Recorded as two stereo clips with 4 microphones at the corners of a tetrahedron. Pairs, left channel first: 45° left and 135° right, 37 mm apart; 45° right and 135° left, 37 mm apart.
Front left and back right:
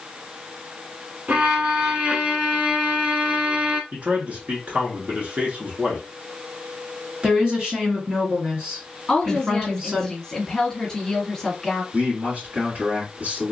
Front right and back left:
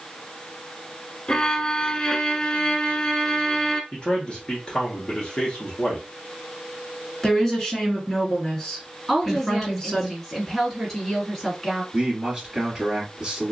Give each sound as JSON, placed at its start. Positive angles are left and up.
{"t": 1.3, "sound": "a violin", "azimuth_deg": -100, "distance_m": 0.6}
{"t": 3.9, "sound": "a man speaking", "azimuth_deg": -100, "distance_m": 1.8}
{"t": 7.2, "sound": "a woman speaking", "azimuth_deg": -115, "distance_m": 1.6}
{"t": 9.1, "sound": "a woman speaking", "azimuth_deg": 40, "distance_m": 1.4}
{"t": 11.9, "sound": "a man speaking", "azimuth_deg": -160, "distance_m": 2.0}